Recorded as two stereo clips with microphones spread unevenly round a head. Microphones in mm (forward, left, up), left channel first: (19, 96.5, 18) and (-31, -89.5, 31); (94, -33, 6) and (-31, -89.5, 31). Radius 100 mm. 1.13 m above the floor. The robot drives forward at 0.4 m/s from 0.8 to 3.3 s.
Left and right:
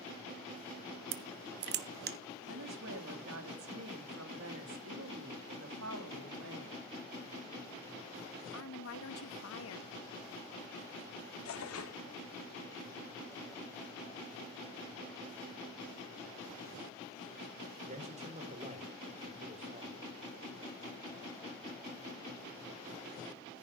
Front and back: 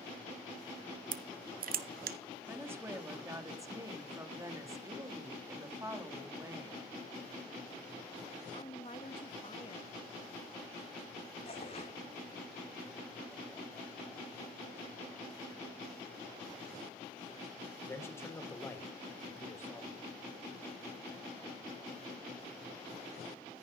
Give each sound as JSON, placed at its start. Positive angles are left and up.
{"t": 1.1, "sound": "crushing", "azimuth_deg": -130, "distance_m": 0.8}
{"t": 2.5, "sound": "a woman speaking", "azimuth_deg": -80, "distance_m": 2.5}
{"t": 8.5, "sound": "a woman speaking", "azimuth_deg": 90, "distance_m": 1.1}
{"t": 11.4, "sound": "tearing paper", "azimuth_deg": 90, "distance_m": 1.8}
{"t": 17.9, "sound": "a man speaking", "azimuth_deg": -45, "distance_m": 4.0}